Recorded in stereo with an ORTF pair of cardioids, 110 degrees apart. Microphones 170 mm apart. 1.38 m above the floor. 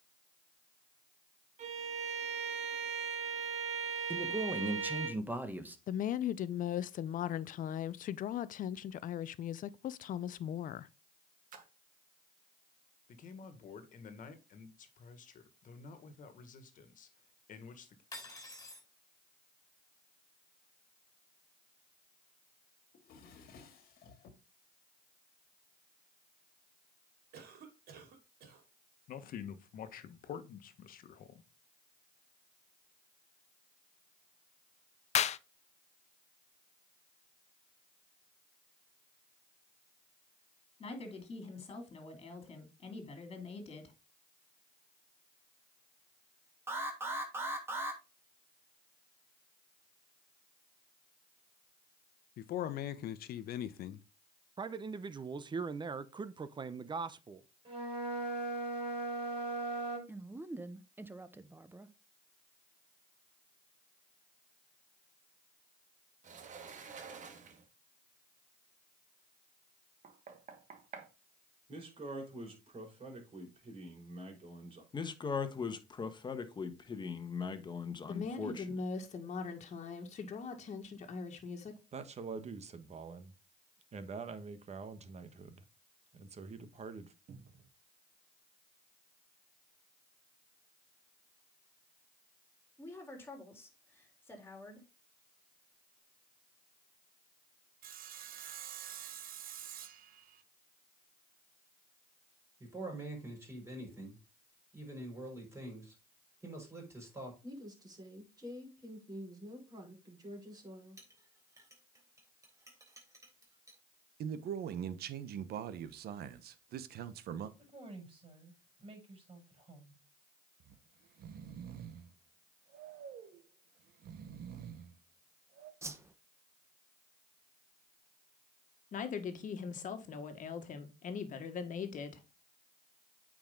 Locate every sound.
1.6 s a violin: 40° right, 1.8 m
4.1 s a man speaking: 10° right, 1.6 m
5.9 s a woman speaking: 55° left, 0.7 m
11.5 s a splash: 55° right, 1.7 m
13.1 s a man speaking: 50° left, 1.8 m
18.1 s cutlery clinking: 20° left, 3.5 m
22.9 s a drawer: 65° left, 1.8 m
27.3 s a cough: 65° right, 3 m
29.1 s a man speaking: 55° left, 1.3 m
35.1 s a clap: 40° left, 0.6 m
40.8 s a woman speaking: 35° left, 2.5 m
46.7 s an alarm: 15° right, 3 m
52.4 s a man speaking: 65° left, 0.9 m
54.6 s a man speaking: 25° right, 0.7 m
57.6 s a flute: 30° right, 6 m
60.1 s a woman speaking: 10° right, 0.9 m
66.2 s a sliding door: 50° right, 1.5 m
70.0 s knocking: 45° right, 1.3 m
71.7 s a man speaking: 35° right, 5 m
74.9 s a man speaking: 25° left, 1.3 m
78.1 s a woman speaking: 45° left, 1.8 m
81.9 s a man speaking: 40° right, 1.3 m
87.3 s a cupboard door: 55° right, 1.3 m
92.8 s a woman speaking: 15° left, 3.5 m
97.8 s sawing: 60° right, 0.9 m
102.6 s a man speaking: 15° right, 5.5 m
107.4 s a woman speaking: 20° right, 5 m
111.0 s a clink: 20° right, 3.5 m
114.2 s a man speaking: 65° right, 1.0 m
117.6 s a woman speaking: 30° right, 6 m
120.6 s snoring: 65° right, 1.1 m
125.8 s a whoosh: 15° right, 0.9 m
128.9 s a woman speaking: 50° left, 1.6 m